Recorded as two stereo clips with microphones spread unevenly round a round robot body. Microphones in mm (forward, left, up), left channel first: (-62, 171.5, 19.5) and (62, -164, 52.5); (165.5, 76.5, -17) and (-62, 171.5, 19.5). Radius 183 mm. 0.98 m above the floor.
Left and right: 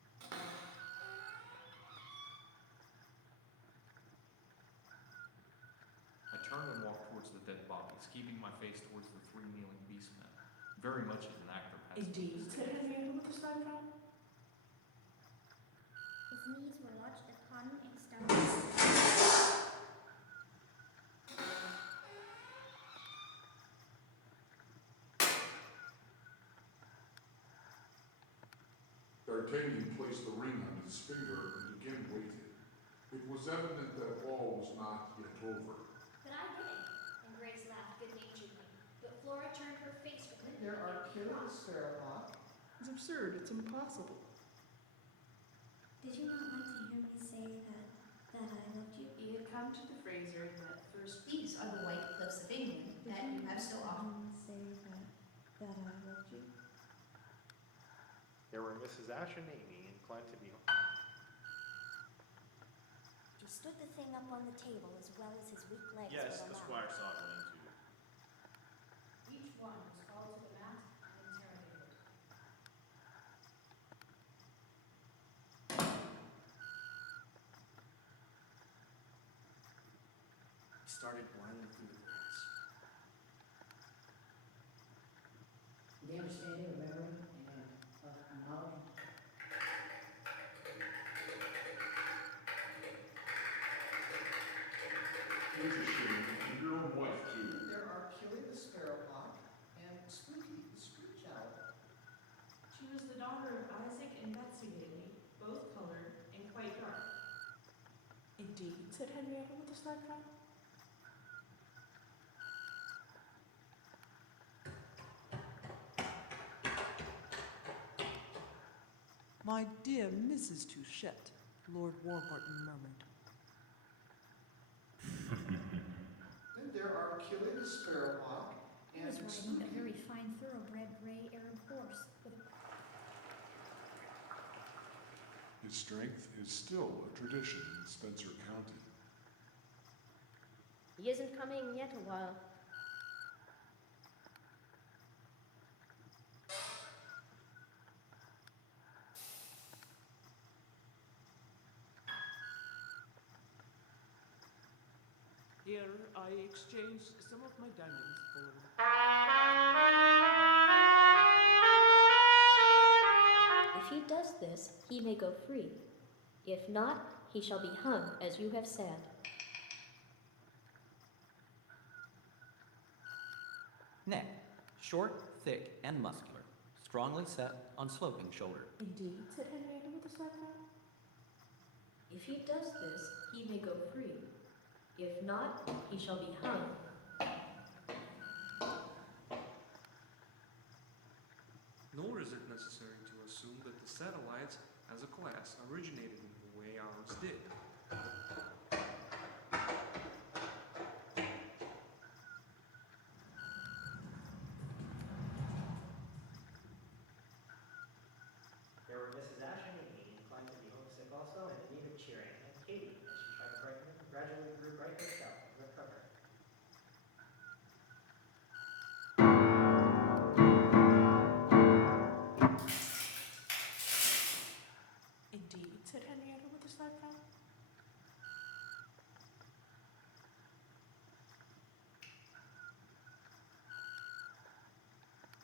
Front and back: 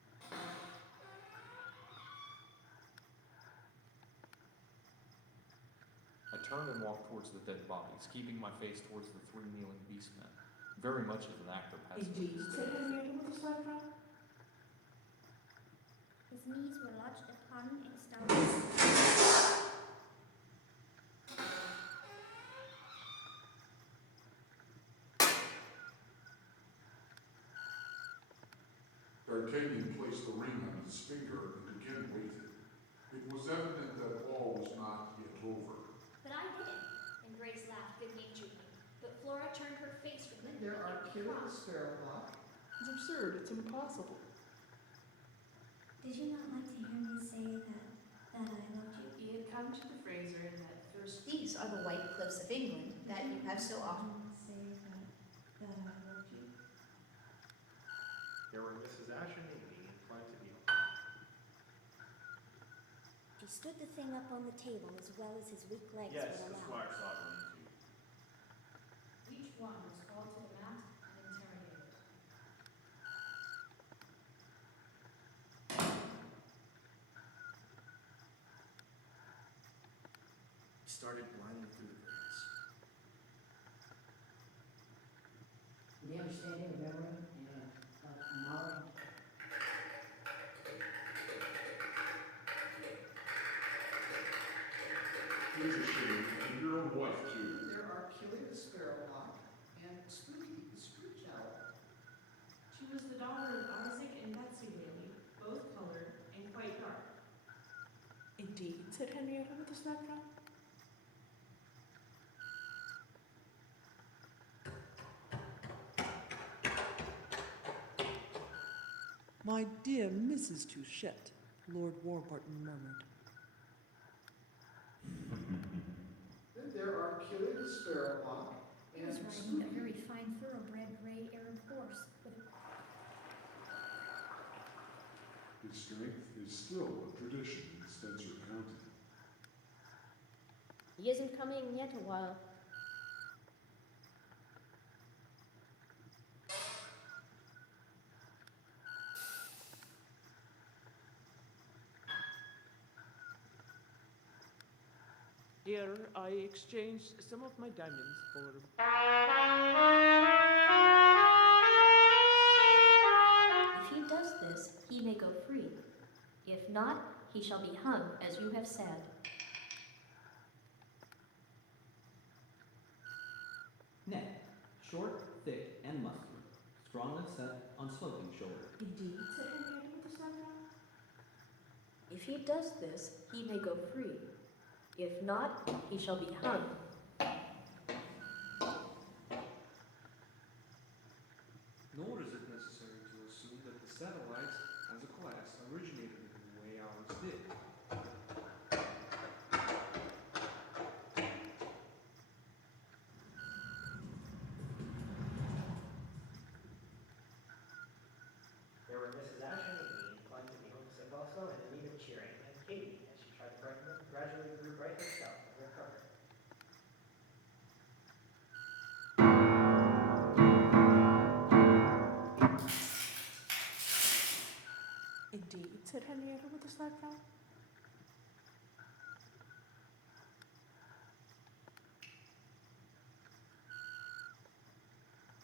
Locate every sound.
0.2 s a cupboard door: 115° right, 1.4 m
6.3 s a man speaking: 80° left, 1.3 m
11.9 s a woman speaking: 120° right, 3.5 m
16.3 s a woman speaking: 5° right, 1.1 m
18.2 s crushing: 145° left, 2.5 m
21.3 s a cupboard door: 115° left, 3.5 m
25.2 s a clap: 55° left, 1.8 m
29.3 s a man speaking: 170° right, 3.5 m
36.2 s a woman speaking: 45° left, 3.5 m
40.4 s a man speaking: 115° left, 1.6 m
42.8 s a woman speaking: 30° right, 0.8 m
46.0 s a woman speaking: 170° left, 2 m
49.2 s a woman speaking: 160° left, 3.5 m
51.3 s a woman speaking: 75° left, 3 m
53.0 s a woman speaking: straight behind, 0.7 m
58.5 s a man speaking: 165° right, 0.8 m
60.7 s a piano: 135° left, 0.9 m
63.4 s a woman speaking: 95° left, 0.9 m
66.1 s a man speaking: 115° right, 0.9 m
69.3 s a woman speaking: 45° right, 2.5 m
75.7 s a door slam: 170° right, 1.3 m
80.9 s a man speaking: 120° left, 1.4 m
86.0 s a man speaking: 140° right, 2 m
89.0 s typing on a keyboard: 145° left, 4 m
95.5 s a man speaking: 120° left, 4.5 m
97.5 s a man speaking: 130° left, 5 m
102.7 s a woman speaking: 170° left, 4 m
108.4 s a woman speaking: 35° left, 1.4 m
114.7 s running footsteps: 30° right, 1.4 m; by 118.5 s 50° left, 2.5 m
119.4 s a woman speaking: 90° left, 0.5 m
125.0 s laughter: 125° right, 0.5 m
126.5 s a man speaking: 105° right, 3.5 m
129.0 s a woman speaking: 135° left, 0.7 m
132.5 s boiling: 65° right, 1.7 m
135.6 s a man speaking: 95° right, 0.9 m
141.0 s a woman speaking: 30° left, 0.7 m
146.5 s a cupboard door: 100° left, 4 m
149.2 s frying: 105° left, 3.5 m
152.1 s a piano: 140° right, 3.5 m
155.7 s a woman speaking: 70° left, 0.6 m
158.8 s a trumpet: 85° right, 0.9 m
163.7 s a woman speaking: 175° right, 0.7 m
169.2 s tapping: 115° left, 1.3 m
174.1 s a man speaking: 90° right, 0.5 m
178.8 s a woman speaking: 150° right, 0.7 m
182.1 s a woman speaking: 55° left, 1.7 m
185.7 s footsteps: 40° left, 1.7 m; by 189.4 s 20° left, 4 m
191.9 s a man speaking: 125° right, 0.8 m
197.1 s running footsteps: 55° left, 3 m; by 201.8 s 10° right, 3 m
203.1 s a rattle: 115° left, 2.5 m
208.9 s a man speaking: 125° right, 3.5 m
215.0 s a clink: 160° right, 3 m
219.2 s a piano: 150° left, 0.6 m
222.6 s a crack: 170° left, 5 m
225.3 s a woman speaking: 75° left, 0.9 m
232.0 s a finger snap: 125° left, 1.9 m